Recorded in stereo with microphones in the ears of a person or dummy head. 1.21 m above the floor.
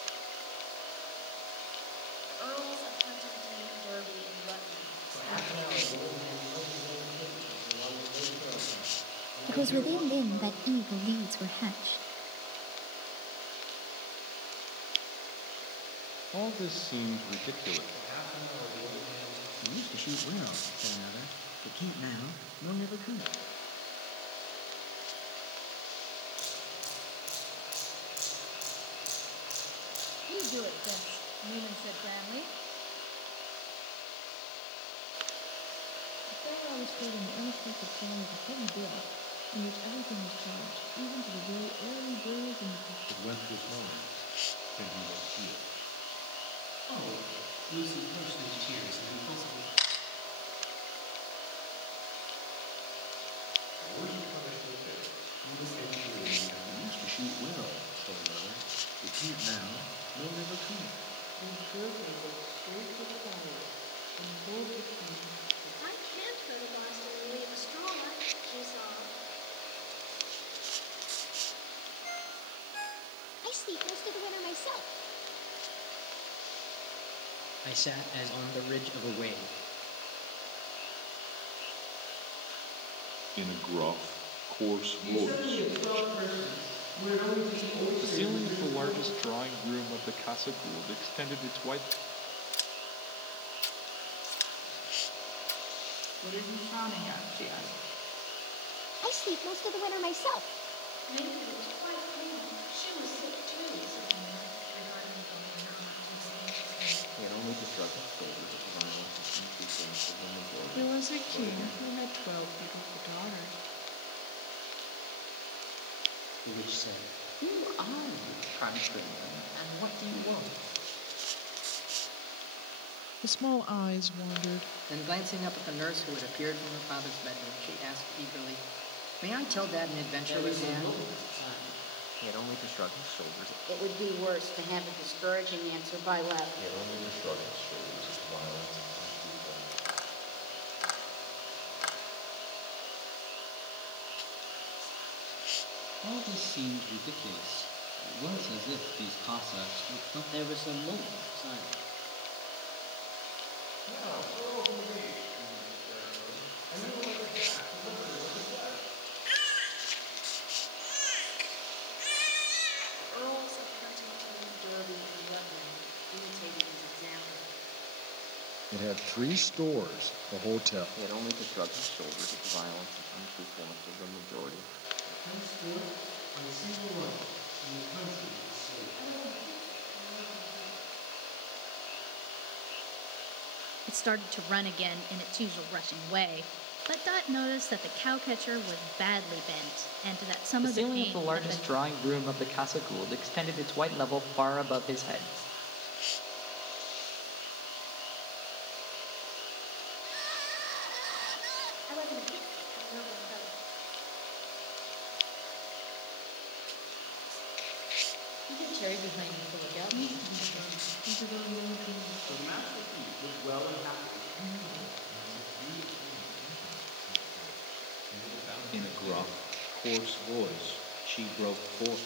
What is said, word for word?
Earls of Huntington, Derby, and Rutland. It was within them that evil deeds were hatched. All this seemed ridiculous. We used to shoot well, said another. But can't now, nor never could. You do it, Prince, Newman said grandly. The Pharaoh was told in the unexpected form of a heavy bill, in which everything was charged, even to the very early birds and the fish. It went this morning, then he was healed. Oh, Lucy pushed into tears and impulsively. Where are you coming to the fair? You must get you in. We used to shoot well, said another. We can't now, no never could. And sure they go straight to the fire, and hold the king. I can't go to Boston and leave a straw, she sobbed. I sleep most of the winter myself. I sat as on the ridge of a wave. In a gruff, coarse voice. The ceiling of the largest drawing room of the Casa Gould extended its white... What are you frowning at, she asked. I sleep most of the winter myself. Maybe it was quite clean. She was sick too, said Nina, regarding the woman on He had only destructive soldiers of violence and increased things for women and There was a king who had twelve beautiful daughters. The witch said, Who are you, transcriminal, and what do you want? The small eyes wandered. Then glancing up at the nurse who had appeared from her father's bedroom, she asked eagerly, May I tell Dad an adventure we had? He had only destructive soldiers. It would be worse to have a discouraging answer by letter. He had only destructive soldiers of violence and All this seemed ridiculous. It was as if these Cossacks would come. There was a moment of silence. Now, throw over the beach. And then we'll let it back. Remember, look at that. Earls of Huntington, Derby, and Rutland imitated his example. It had three stores, the hotel. It had only destructive soldiers of violence and untruthfulness of the majority. Henceforth, on a single road in the country is safe. It started to run again in its usual rushing way, but Dot noticed that the cowcatcher was badly bent, and that some the of the ceiling of the largest drawing room of the Casa Gould extended its white level far above his head. I wasn't a bit coming over the boat. You can carry behind me to look out. These are the little things. The master thief lived well and happily. In a gruff, hoarse voice, she broke forth.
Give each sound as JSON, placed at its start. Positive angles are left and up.
{"t": 2.3, "sound": "a woman speaking", "side_deg": 0, "distance_m": 3.5}
{"t": 5.1, "sound": "a man speaking", "side_deg": 30, "distance_m": 6.5}
{"t": 9.5, "sound": "a woman speaking", "side_deg": -15, "distance_m": 0.5}
{"t": 16.3, "sound": "a man speaking", "side_deg": 20, "distance_m": 1.0}
{"t": 17.9, "sound": "a man speaking", "side_deg": 55, "distance_m": 6.5}
{"t": 19.6, "sound": "a man speaking", "side_deg": 65, "distance_m": 1.4}
{"t": 26.4, "sound": "dripping", "side_deg": 60, "distance_m": 7.0}
{"t": 30.3, "sound": "a woman speaking", "side_deg": -25, "distance_m": 1.0}
{"t": 36.3, "sound": "a woman speaking", "side_deg": 30, "distance_m": 1.6}
{"t": 43.1, "sound": "a man speaking", "side_deg": 45, "distance_m": 1.5}
{"t": 46.9, "sound": "a man speaking", "side_deg": 70, "distance_m": 7.5}
{"t": 49.8, "sound": "a camera shutter", "side_deg": 45, "distance_m": 3.5}
{"t": 53.8, "sound": "a man speaking", "side_deg": 45, "distance_m": 6.5}
{"t": 56.7, "sound": "a man speaking", "side_deg": -5, "distance_m": 2.0}
{"t": 61.4, "sound": "a woman speaking", "side_deg": 20, "distance_m": 2.5}
{"t": 65.8, "sound": "a woman speaking", "side_deg": 55, "distance_m": 4.0}
{"t": 72.0, "sound": "a ringtone", "side_deg": 45, "distance_m": 4.0}
{"t": 73.4, "sound": "a woman speaking", "side_deg": 20, "distance_m": 0.6}
{"t": 77.6, "sound": "a man speaking", "side_deg": 45, "distance_m": 1.3}
{"t": 83.4, "sound": "a man speaking", "side_deg": -30, "distance_m": 1.0}
{"t": 85.0, "sound": "a woman speaking", "side_deg": 50, "distance_m": 9.5}
{"t": 88.0, "sound": "a man speaking", "side_deg": 10, "distance_m": 1.3}
{"t": 91.9, "sound": "scissors", "side_deg": 15, "distance_m": 1.2}
{"t": 96.2, "sound": "a woman speaking", "side_deg": 15, "distance_m": 4.0}
{"t": 99.0, "sound": "a woman speaking", "side_deg": 15, "distance_m": 0.6}
{"t": 101.1, "sound": "a woman speaking", "side_deg": 70, "distance_m": 8.5}
{"t": 107.2, "sound": "a man speaking", "side_deg": 55, "distance_m": 1.5}
{"t": 110.8, "sound": "a woman speaking", "side_deg": 55, "distance_m": 1.6}
{"t": 116.5, "sound": "a man speaking", "side_deg": 80, "distance_m": 2.5}
{"t": 123.2, "sound": "a woman speaking", "side_deg": 70, "distance_m": 0.5}
{"t": 124.9, "sound": "a man speaking", "side_deg": -5, "distance_m": 1.9}
{"t": 130.3, "sound": "a man speaking", "side_deg": 55, "distance_m": 5.0}
{"t": 132.2, "sound": "a man speaking", "side_deg": 75, "distance_m": 1.0}
{"t": 133.7, "sound": "a woman speaking", "side_deg": -20, "distance_m": 1.8}
{"t": 136.6, "sound": "a man speaking", "side_deg": 25, "distance_m": 6.0}
{"t": 139.7, "sound": "tapping", "side_deg": 60, "distance_m": 1.7}
{"t": 146.0, "sound": "a man speaking", "side_deg": -20, "distance_m": 2.0}
{"t": 150.3, "sound": "a man speaking", "side_deg": 5, "distance_m": 1.9}
{"t": 153.9, "sound": "a man speaking", "side_deg": 25, "distance_m": 5.5}
{"t": 159.2, "sound": "a baby crying", "side_deg": 40, "distance_m": 2.5}
{"t": 163.0, "sound": "a woman speaking", "side_deg": 50, "distance_m": 4.0}
{"t": 168.7, "sound": "a man speaking", "side_deg": -15, "distance_m": 0.6}
{"t": 171.0, "sound": "a man speaking", "side_deg": -25, "distance_m": 1.0}
{"t": 175.2, "sound": "a man speaking", "side_deg": 55, "distance_m": 9.0}
{"t": 179.0, "sound": "a woman speaking", "side_deg": 60, "distance_m": 7.5}
{"t": 183.9, "sound": "a woman speaking", "side_deg": -40, "distance_m": 0.6}
{"t": 190.6, "sound": "a man speaking", "side_deg": 0, "distance_m": 1.4}
{"t": 200.1, "sound": "crying", "side_deg": -60, "distance_m": 0.8}
{"t": 201.9, "sound": "a woman speaking", "side_deg": 10, "distance_m": 3.5}
{"t": 208.5, "sound": "a woman speaking", "side_deg": 40, "distance_m": 3.5}
{"t": 209.9, "sound": "a woman speaking", "side_deg": 70, "distance_m": 2.5}
{"t": 212.3, "sound": "a man speaking", "side_deg": 80, "distance_m": 3.5}
{"t": 214.3, "sound": "a man speaking", "side_deg": 0, "distance_m": 5.5}
{"t": 218.7, "sound": "a man speaking", "side_deg": 35, "distance_m": 1.7}